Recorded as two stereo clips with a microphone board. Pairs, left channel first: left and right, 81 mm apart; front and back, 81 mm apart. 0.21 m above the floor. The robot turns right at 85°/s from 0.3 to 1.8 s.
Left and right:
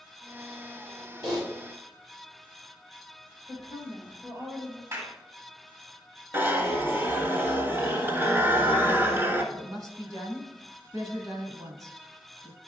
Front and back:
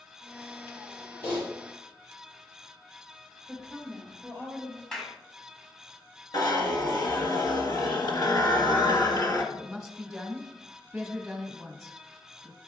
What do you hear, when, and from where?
1.2 s typing on a keyboard: 65° right, 5 m; by 1.4 s 50° right, 5 m
3.5 s a woman speaking: 70° right, 4 m
4.9 s a clap: 75° right, 1.5 m
6.3 s a zipper: 30° right, 1.5 m
9.5 s a woman speaking: 95° right, 1.9 m